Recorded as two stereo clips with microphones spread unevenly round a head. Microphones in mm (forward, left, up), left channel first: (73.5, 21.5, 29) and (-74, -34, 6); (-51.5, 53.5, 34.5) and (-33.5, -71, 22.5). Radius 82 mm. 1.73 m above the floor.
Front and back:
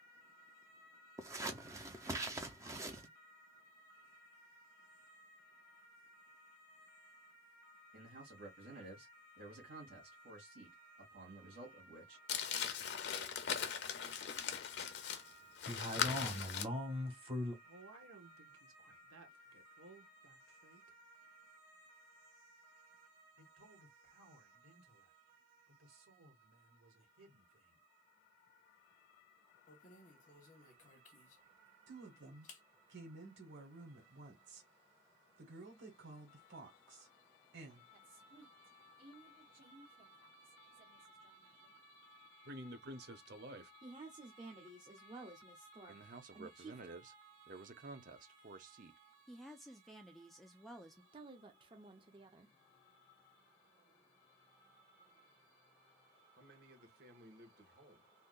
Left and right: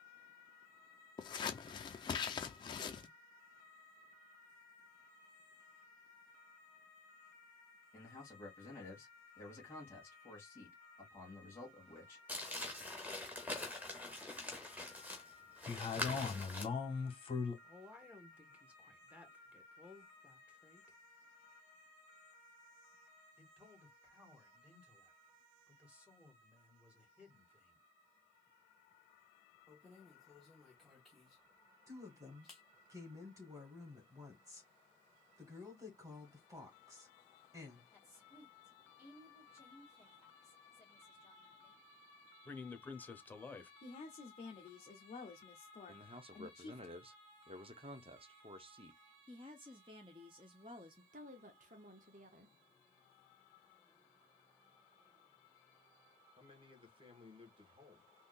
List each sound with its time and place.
1.2 s scissors: 125° left, 0.5 m
7.9 s a man speaking: 170° left, 1.7 m
12.3 s crumpling: straight ahead, 0.7 m
15.7 s a man speaking: 140° left, 1.8 m
17.6 s a woman speaking: 165° right, 1.1 m
23.4 s a man speaking: 165° right, 1.8 m
29.7 s keys jangling: 15° left, 1.0 m
31.9 s a woman speaking: 145° right, 1.6 m
37.9 s a woman speaking: 165° left, 1.9 m
42.5 s a man speaking: 175° left, 0.9 m
43.8 s a woman speaking: 135° left, 0.8 m
45.9 s a man speaking: 120° right, 0.6 m
49.3 s a woman speaking: 55° right, 0.5 m
51.1 s a woman speaking: 95° right, 0.7 m
56.4 s a man speaking: 130° right, 1.2 m